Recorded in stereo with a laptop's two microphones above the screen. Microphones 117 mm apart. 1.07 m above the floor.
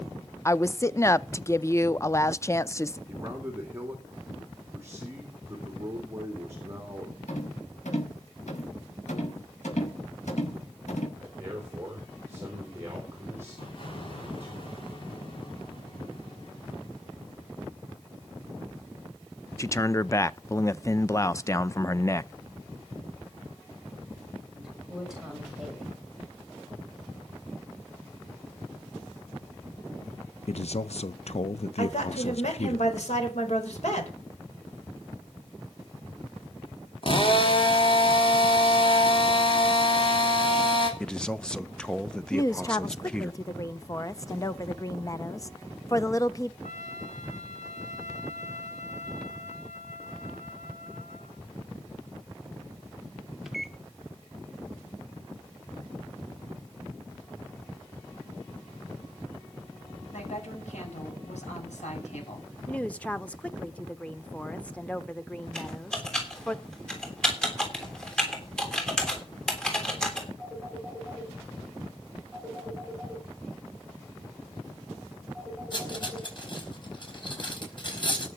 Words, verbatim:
I was sitting up to give you a last chance to... He rounded a hillock, perceived that the roadway was now... And therefore, sending the outcomes She turned her back, pulling a thin blouse down from her neck. Poor Tom Taylor. It is also told that the I thought you'd have met Peter. him by the side of my brother's bed. It is also told that the News apostles travels quickly Peter. through the green forest and over the green meadows for the little people. News travels quickly through the green forest and over the green meadows. For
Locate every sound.
0.5 s a woman speaking: 25° left (ahead or behind), 0.6 m
3.1 s a man speaking: 25° right (ahead or behind), 2.5 m
7.3 s a rattle: 90° left, 5.5 m
11.2 s a man speaking: 20° right (ahead or behind), 3.5 m
13.6 s an explosion: 45° left (ahead or behind), 5 m
19.6 s a man speaking: 25° left (ahead or behind), 0.6 m
24.6 s a woman speaking: 5° right (ahead or behind), 6.5 m
30.5 s a man speaking: 65° left (ahead or behind), 0.5 m
31.8 s a woman speaking: 80° left, 4 m
37.0 s a drill: 50° left (ahead or behind), 2.5 m
41.0 s a man speaking: 5° left (ahead or behind), 0.7 m
42.3 s a woman speaking: 30° left (ahead or behind), 0.7 m
46.6 s a trumpet: 75° left (ahead or behind), 3 m
53.5 s a microwave: 5° right (ahead or behind), 0.6 m
60.1 s a woman speaking: 85° left, 7.5 m
62.7 s a woman speaking: 10° left (ahead or behind), 0.9 m
65.5 s typing on a keyboard: 5° left (ahead or behind), 3 m
70.4 s a phone ringing: 10° left (ahead or behind), 8 m
75.7 s cutlery clinking: 40° left (ahead or behind), 5 m